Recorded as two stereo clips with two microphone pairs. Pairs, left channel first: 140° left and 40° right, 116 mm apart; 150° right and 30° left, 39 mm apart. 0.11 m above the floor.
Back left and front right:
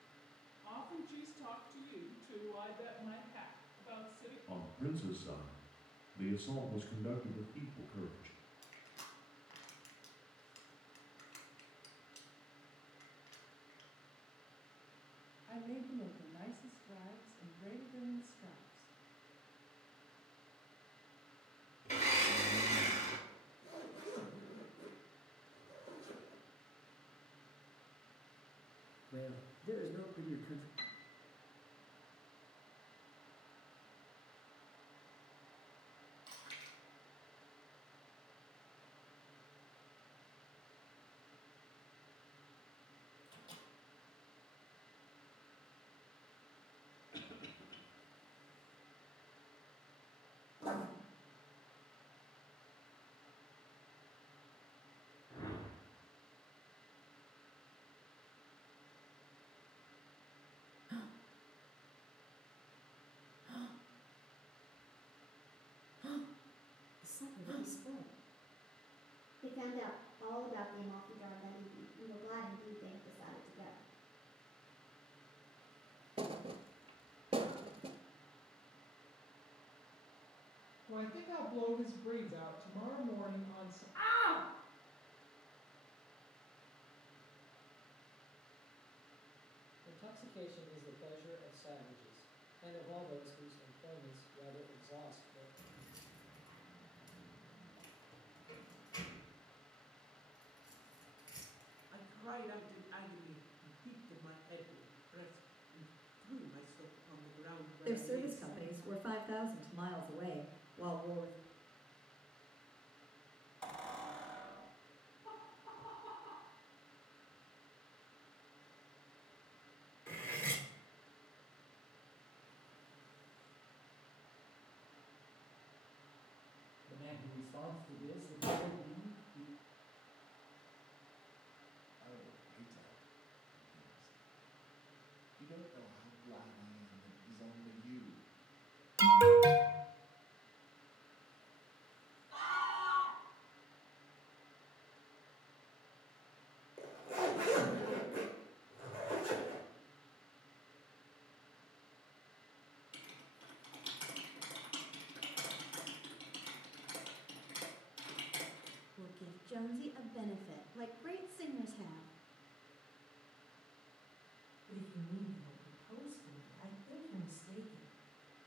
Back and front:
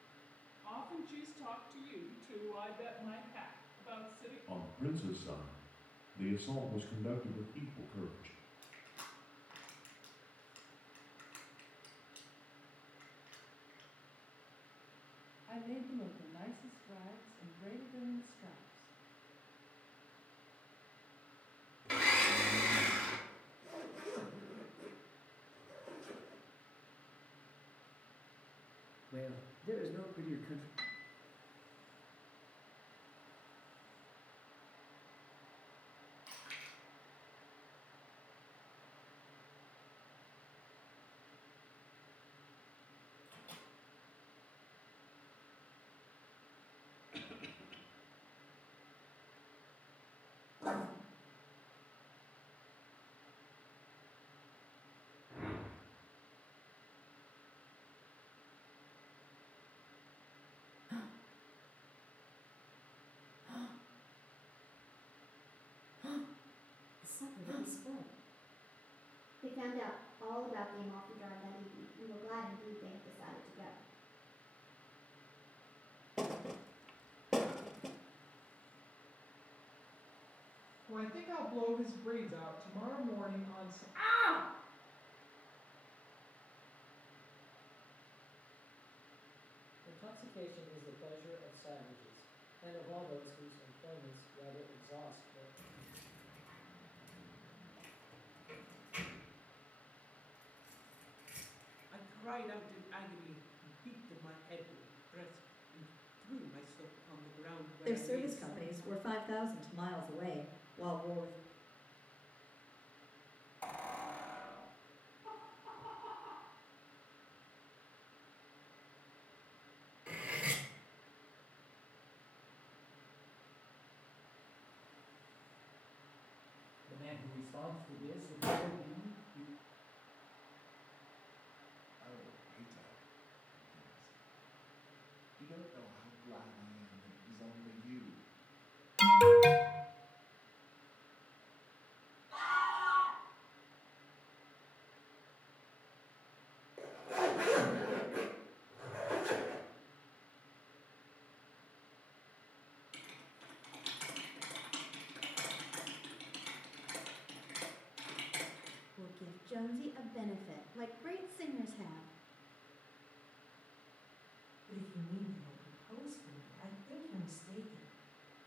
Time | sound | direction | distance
0.6 | a woman speaking | 175° left | 1.5 m
4.5 | a man speaking | 155° right | 2 m
8.6 | crushing | 80° left | 2 m
15.5 | a woman speaking | 160° right | 2 m
21.9 | a blender | 130° left | 2 m
23.3 | a zipper | 135° left | 1.8 m
29.1 | a man speaking | 170° left | 1.2 m
30.8 | a piano | 130° left | 0.8 m
36.3 | chewing | 90° left | 3 m
43.2 | a microwave | straight behind | 2 m
47.1 | a cough | 115° left | 1.8 m
50.6 | writing | 100° left | 2.5 m
55.3 | a whoosh | 105° left | 0.9 m
60.9 | a gasp | 30° left | 1.0 m
67.0 | a woman speaking | 80° left | 2.5 m
69.4 | a woman speaking | 75° left | 3 m
76.2 | a thud | 60° right | 0.7 m
80.9 | a woman speaking | 135° left | 2.0 m
84.0 | a shout | 110° left | 1.1 m
89.8 | a man speaking | 160° right | 1.7 m
95.6 | keys jangling | 85° left | 1.6 m
101.9 | a woman speaking | 45° right | 1.2 m
107.8 | a woman speaking | 90° right | 1.3 m
111.5 | a squeak | 145° right | 0.9 m
115.2 | laughter | 135° left | 2.5 m
120.1 | cutlery clinking | 70° left | 1.0 m
126.9 | a man speaking | 95° left | 3 m
128.4 | a gunshot | 175° left | 1.2 m
132.0 | a man speaking | 90° left | 3 m
139.0 | an alarm | 85° right | 1.1 m
142.3 | a scream | 110° left | 3 m
146.8 | a zipper | 100° left | 2.5 m
152.9 | writing | 100° left | 2.5 m
159.0 | a woman speaking | 50° left | 1.1 m
164.7 | a woman speaking | 120° left | 3.5 m